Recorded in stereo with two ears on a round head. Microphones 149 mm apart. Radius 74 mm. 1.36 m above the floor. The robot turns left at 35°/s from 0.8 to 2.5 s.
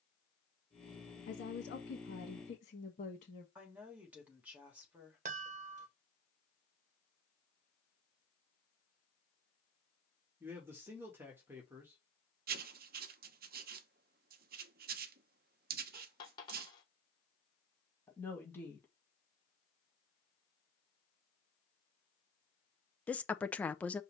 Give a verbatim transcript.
as I was occupied in fixing the boat on a... I know you didn't, Jasper. You have the single tax papers. No, indeed. This upper trap was a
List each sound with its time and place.
1.3 s a woman speaking: 95° left, 1.4 m; by 3.5 s 50° left, 1.4 m
3.5 s a woman speaking: 10° right (ahead or behind), 2.5 m
5.2 s a chime: 45° right (ahead or behind), 1.2 m
10.4 s a man speaking: 15° right (ahead or behind), 1.8 m
12.5 s writing: 60° right (ahead or behind), 0.6 m
15.9 s a dropped coin: 30° left (ahead or behind), 2.5 m
18.1 s a woman speaking: 15° left (ahead or behind), 2 m
23.1 s a woman speaking: 10° left (ahead or behind), 0.6 m